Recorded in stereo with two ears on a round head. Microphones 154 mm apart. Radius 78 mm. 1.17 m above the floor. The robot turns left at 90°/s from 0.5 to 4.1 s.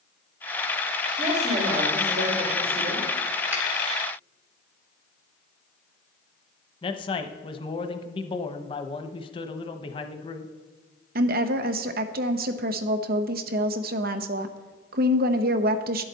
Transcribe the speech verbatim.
Yes, my lord, this is a perfect seal. That sight was more than could be borne by one who stood a little behind the group. And ever as Sir Ector and Sir Percival told these tales of Sir Launcelot, Queen Guinevere wept as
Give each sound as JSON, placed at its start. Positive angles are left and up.
{"t": 1.2, "sound": "a woman speaking", "azimuth_deg": 40, "distance_m": 4.5}
{"t": 3.5, "sound": "a finger snap", "side_deg": -15, "distance_m": 2.5}
{"t": 6.8, "sound": "a man speaking", "side_deg": 30, "distance_m": 0.8}
{"t": 11.2, "sound": "a woman speaking", "side_deg": -60, "distance_m": 0.8}